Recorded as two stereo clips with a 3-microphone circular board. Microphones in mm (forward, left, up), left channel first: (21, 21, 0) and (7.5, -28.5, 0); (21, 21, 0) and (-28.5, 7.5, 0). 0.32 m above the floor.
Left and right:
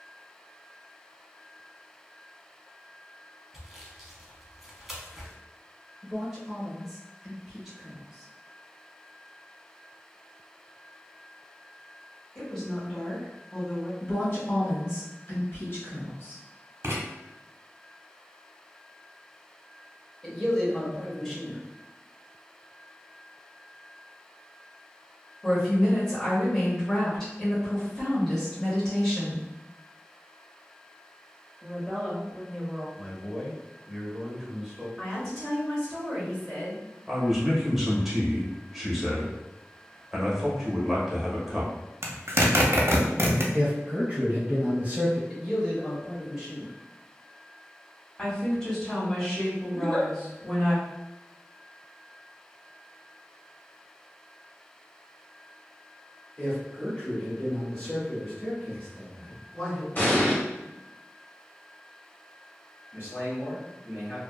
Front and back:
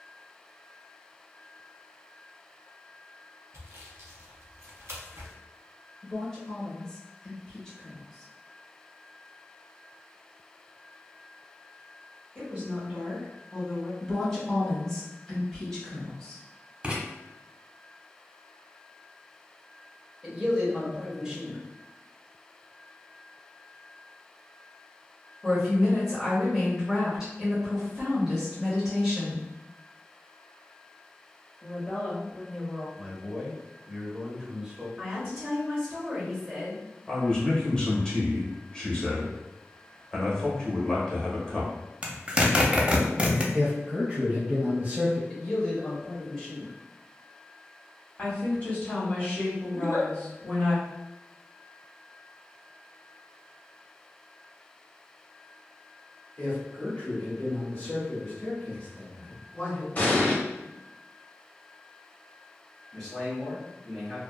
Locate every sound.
3.5 s sawing: 170° left, 0.7 m
6.0 s a woman speaking: 40° right, 0.9 m
12.3 s a woman speaking: 145° left, 1.3 m
14.0 s a woman speaking: 95° left, 1.5 m
16.8 s writing: 100° right, 0.8 m
20.2 s a man speaking: 145° left, 0.8 m
25.4 s a woman speaking: 135° left, 1.1 m
31.6 s a woman speaking: 5° left, 1.0 m
33.0 s a man speaking: 160° right, 0.9 m
35.0 s a woman speaking: 155° left, 1.4 m
37.1 s a man speaking: 30° right, 0.9 m
42.0 s a zipper: 105° right, 0.5 m
43.5 s a man speaking: 140° right, 1.2 m
45.3 s a man speaking: 45° right, 1.3 m
48.2 s a woman speaking: 10° left, 1.5 m
49.7 s a giggle: straight ahead, 0.5 m
56.4 s a man speaking: 40° left, 1.2 m
60.0 s an explosion: 55° left, 0.9 m
62.9 s a man speaking: 100° left, 1.3 m